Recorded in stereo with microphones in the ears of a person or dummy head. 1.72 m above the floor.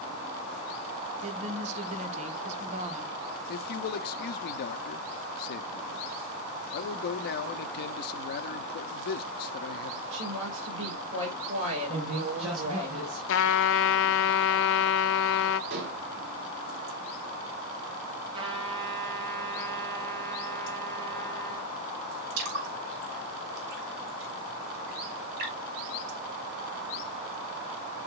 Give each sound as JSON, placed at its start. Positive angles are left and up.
{"t": 1.2, "sound": "a woman speaking", "side_deg": -35, "distance_m": 1.2}
{"t": 3.5, "sound": "a man speaking", "side_deg": 60, "distance_m": 0.6}
{"t": 10.1, "sound": "a woman speaking", "side_deg": -35, "distance_m": 7.5}
{"t": 11.9, "sound": "a man speaking", "side_deg": -65, "distance_m": 6.5}
{"t": 13.3, "sound": "a trumpet", "side_deg": 75, "distance_m": 0.7}
{"t": 15.7, "sound": "dishes clattering", "side_deg": -65, "distance_m": 1.4}
{"t": 18.3, "sound": "a trumpet", "side_deg": -25, "distance_m": 4.0}
{"t": 22.4, "sound": "a splash", "side_deg": -55, "distance_m": 4.5}